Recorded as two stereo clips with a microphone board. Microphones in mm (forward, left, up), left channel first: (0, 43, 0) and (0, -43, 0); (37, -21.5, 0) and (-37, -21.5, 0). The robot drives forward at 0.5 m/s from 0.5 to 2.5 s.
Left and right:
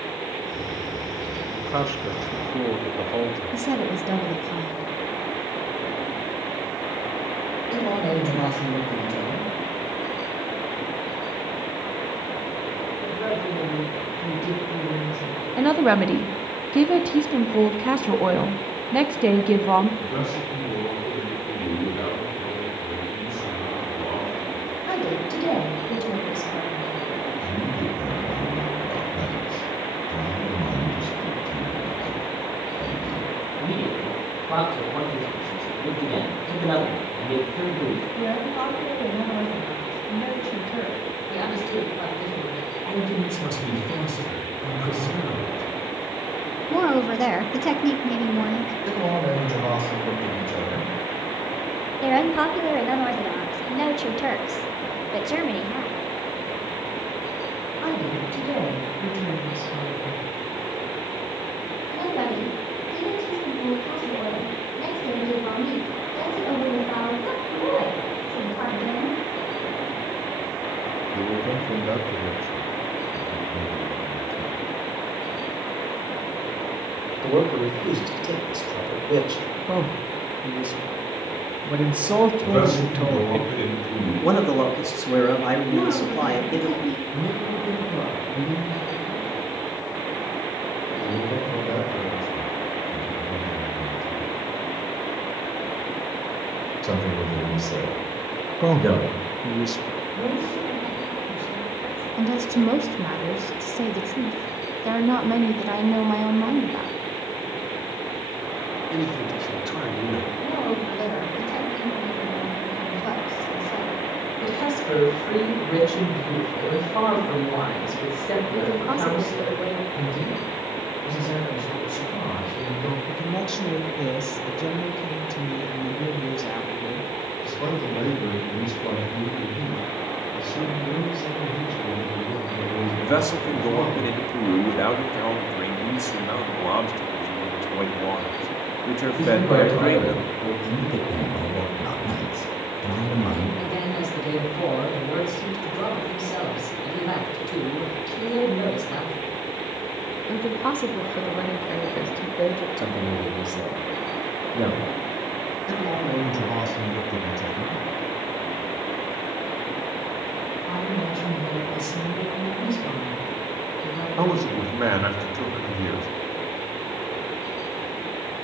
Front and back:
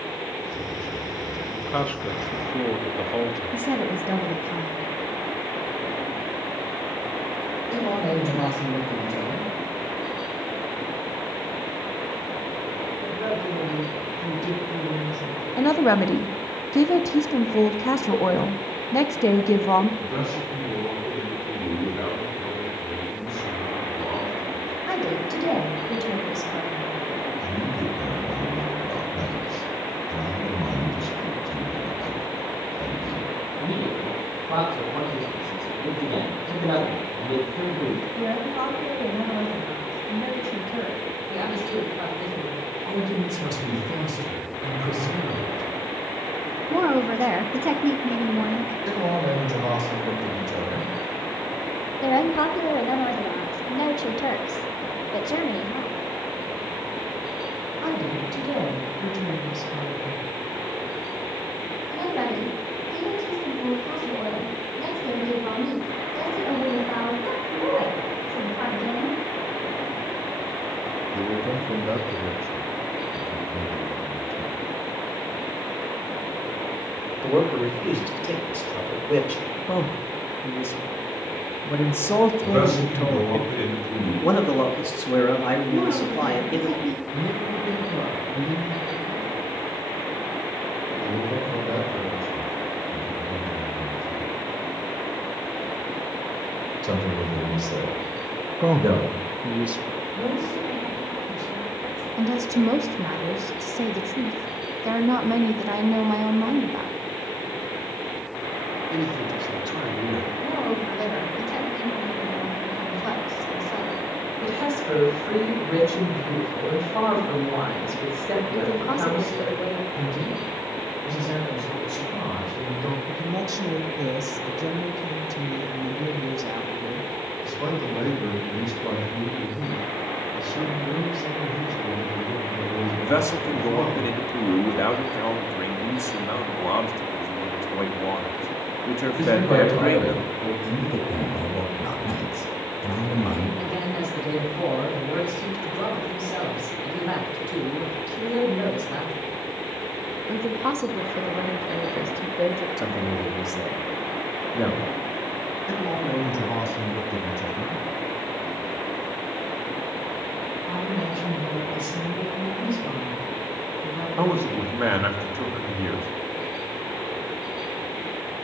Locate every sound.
1.5 s a man speaking: 45° right, 0.9 m; by 3.5 s 95° right, 0.8 m
3.5 s a woman speaking: 125° right, 0.9 m
7.7 s a man speaking: 60° left, 3 m
13.0 s a woman speaking: 145° left, 4 m
15.6 s a woman speaking: 20° right, 0.5 m
20.0 s a man speaking: 95° left, 1.9 m
24.9 s a woman speaking: 90° left, 3.5 m
27.4 s a man speaking: 85° left, 3.5 m
33.6 s a man speaking: 175° left, 5 m
38.1 s a woman speaking: 135° left, 4.5 m
41.3 s a woman speaking: 130° left, 4 m
42.9 s a man speaking: 170° left, 3 m
46.7 s a woman speaking: 175° left, 0.6 m
48.9 s a man speaking: 155° right, 2.5 m
52.0 s a woman speaking: 5° right, 0.8 m
57.8 s a woman speaking: 155° left, 4.5 m
61.9 s a woman speaking: 110° left, 4 m
67.2 s a woman speaking: 130° left, 4.5 m
71.1 s a man speaking: 140° right, 0.6 m
77.2 s a man speaking: 115° right, 2 m
79.7 s a man speaking: 30° right, 0.7 m
82.4 s a man speaking: 125° left, 4 m
84.2 s a man speaking: 50° left, 1.0 m
85.7 s a woman speaking: 150° left, 5.5 m
87.1 s a man speaking: 145° left, 5.5 m
91.0 s a man speaking: 130° left, 2.5 m
96.8 s a man speaking: 175° left, 2 m
98.6 s a man speaking: 175° left, 0.6 m
100.1 s a woman speaking: 155° right, 2.5 m
102.2 s a woman speaking: 145° right, 0.7 m
108.9 s a man speaking: 170° right, 1.3 m
110.4 s a woman speaking: 90° left, 2.5 m
114.4 s a woman speaking: 125° left, 3.5 m
118.5 s a woman speaking: 35° right, 0.9 m
119.9 s a woman speaking: 105° left, 2.5 m
123.1 s a woman speaking: 170° left, 0.7 m
127.4 s a man speaking: 100° left, 3.5 m
133.0 s a man speaking: 40° left, 0.9 m
139.2 s a man speaking: 90° left, 4 m
140.6 s a man speaking: 45° left, 2 m
143.6 s a man speaking: 115° left, 4.5 m
150.3 s a woman speaking: 155° left, 0.7 m
152.8 s a man speaking: 100° right, 1.2 m
155.7 s a man speaking: 60° right, 1.2 m
160.7 s a woman speaking: 110° left, 4 m
164.2 s a man speaking: 130° right, 1.1 m